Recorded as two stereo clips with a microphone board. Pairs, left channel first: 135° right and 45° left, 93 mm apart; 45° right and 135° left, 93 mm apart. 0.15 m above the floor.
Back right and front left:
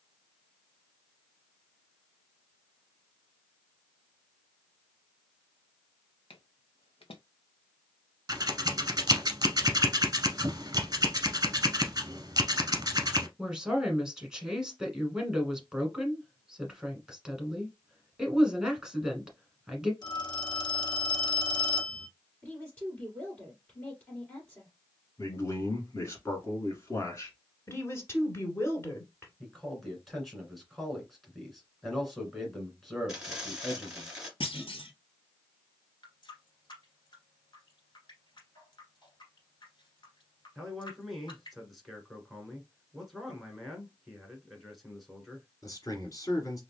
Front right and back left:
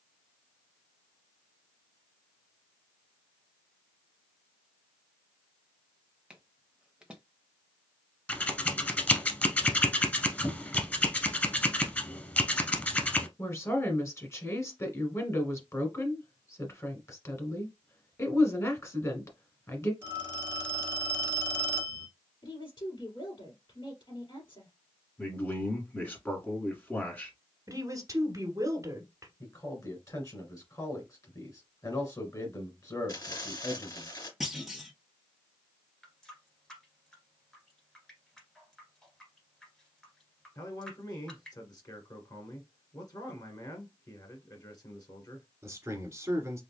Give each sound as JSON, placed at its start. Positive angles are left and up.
{"t": 6.3, "sound": "footsteps", "azimuth_deg": -145, "distance_m": 1.0}
{"t": 8.3, "sound": "scissors", "azimuth_deg": 20, "distance_m": 0.8}
{"t": 13.4, "sound": "a woman speaking", "azimuth_deg": -30, "distance_m": 1.3}
{"t": 20.0, "sound": "a phone ringing", "azimuth_deg": -160, "distance_m": 1.6}
{"t": 22.4, "sound": "a woman speaking", "azimuth_deg": -65, "distance_m": 2.5}
{"t": 25.2, "sound": "a man speaking", "azimuth_deg": -105, "distance_m": 1.7}
{"t": 27.7, "sound": "a woman speaking", "azimuth_deg": 175, "distance_m": 1.6}
{"t": 29.4, "sound": "a man speaking", "azimuth_deg": -45, "distance_m": 2.0}
{"t": 33.1, "sound": "frying", "azimuth_deg": -35, "distance_m": 2.5}
{"t": 34.4, "sound": "a clunk", "azimuth_deg": -140, "distance_m": 1.1}
{"t": 36.0, "sound": "a running tap", "azimuth_deg": -130, "distance_m": 1.6}
{"t": 40.5, "sound": "a man speaking", "azimuth_deg": -45, "distance_m": 1.6}
{"t": 45.6, "sound": "a man speaking", "azimuth_deg": -170, "distance_m": 2.0}